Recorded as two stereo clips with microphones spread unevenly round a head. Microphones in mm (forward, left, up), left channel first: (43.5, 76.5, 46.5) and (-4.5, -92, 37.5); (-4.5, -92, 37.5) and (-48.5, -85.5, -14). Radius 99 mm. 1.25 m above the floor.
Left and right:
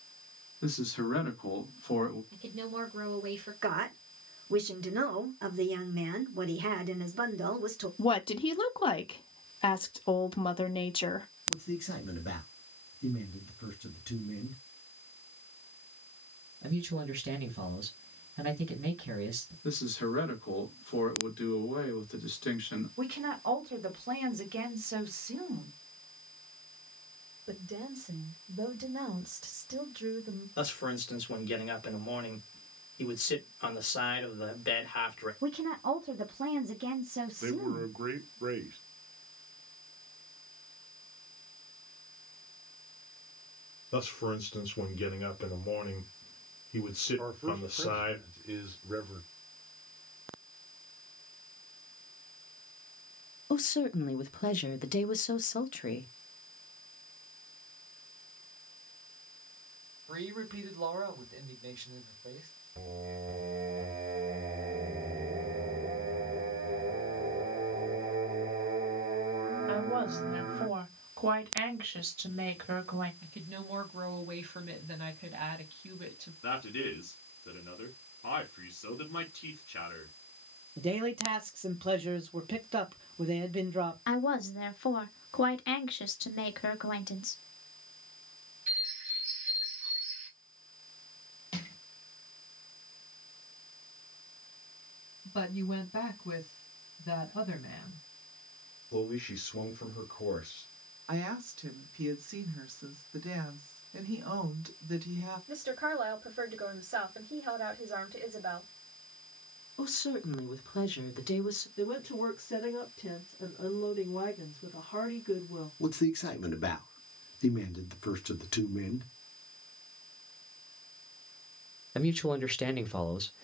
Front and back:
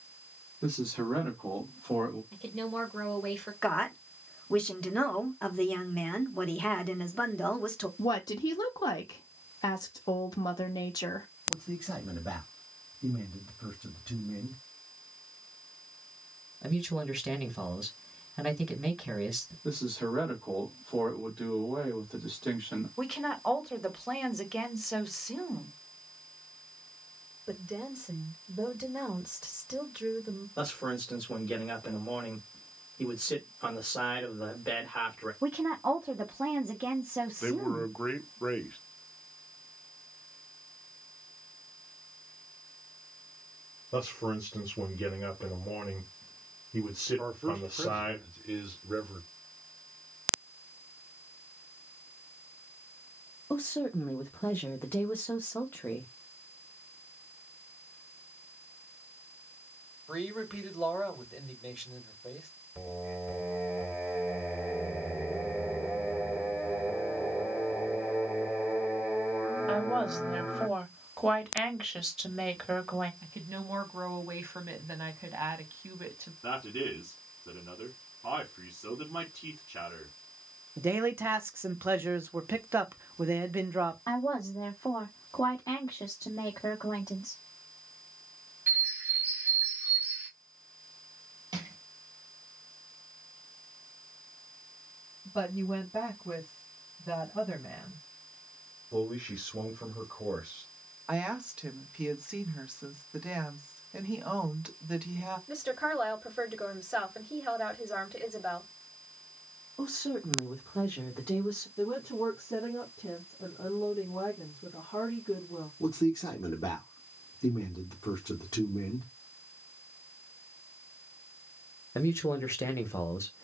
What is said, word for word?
This is heretical, for I could no more grow away for Scott, wishing to know of the young man what he had in his bundle, was told. What did he look like? Asked Old Mother Nature. What's the excitement about? Demanded the first of the two men. A mutual understanding follows, and I think it may carry us. This is heretical, for it would do away with the distinction. We cannot alter the plans again so soon. But dancing, though denounced, still drew them. Thus, for instance, when getting up in the morning, he would sit on the side of the bed half dressed. We cannot alter the plans again so soon. They were a great race. Thus, for instance, when getting up in the morning, he would sit Our first on the side. Is Reverend. Oh, certainly, with pleasure. The day was so sultry. Free, repeated Laura, with indignation in her face. I was, therefore, quite anxious to make her acquaintance. I could no more grow away from it than I could add a cubit to... That it is, said another. I freeze so that my teeth chatter. The daily tasks and pleasures were picked up where they had been dropped. I was, therefore, quite anxious to make her acquaintance. But you went back with that other man. Slowly she swung from her course. I asked him if he had seen her since the dance, and he owned that he had. Mister Carlyle preferred to go himself, and he held out his arm to Isabel. Oh, certainly, with pleasure. The day was... They went to work setting up tents and unloading wagons with a hearty goodwill. What's the excitement about? Demanded the first of the two men. A mutual understanding follows,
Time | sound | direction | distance
0.6 | a man speaking | 85° left | 1.7 m
2.3 | a woman speaking | 125° right | 1.3 m
3.6 | a woman speaking | 85° right | 1.1 m
8.0 | a woman speaking | 45° left | 0.5 m
11.5 | a man speaking | 110° left | 2 m
16.6 | a man speaking | 125° right | 1.9 m
19.6 | a man speaking | 90° left | 1.4 m
23.0 | a woman speaking | 125° right | 1.4 m
27.5 | a woman speaking | 115° right | 1.7 m
30.6 | a man speaking | 80° left | 1.5 m
35.4 | a woman speaking | 140° right | 0.8 m
37.4 | a man speaking | 105° right | 0.8 m
43.9 | a man speaking | 55° left | 1.0 m
47.2 | a man speaking | straight behind | 0.9 m
53.5 | a woman speaking | 30° left | 0.5 m
60.1 | a man speaking | 120° right | 1.7 m
62.8 | singing | 115° right | 1.6 m
69.7 | a woman speaking | 130° right | 1.6 m
73.2 | a woman speaking | 155° right | 1.1 m
76.4 | a man speaking | 65° left | 1.8 m
80.8 | a man speaking | 165° right | 0.7 m
84.1 | a woman speaking | 65° left | 0.7 m
88.7 | a bird | 75° right | 0.8 m
91.5 | crushing | 100° left | 0.9 m
95.2 | a woman speaking | 70° left | 2 m
98.9 | a man speaking | 100° left | 1.9 m
101.1 | a woman speaking | 110° right | 1.2 m
105.5 | a woman speaking | 120° right | 1.5 m
109.8 | a woman speaking | 80° left | 1.1 m
111.8 | a woman speaking | 45° left | 1.2 m
115.8 | a man speaking | 60° left | 0.8 m
122.0 | a man speaking | 10° right | 0.6 m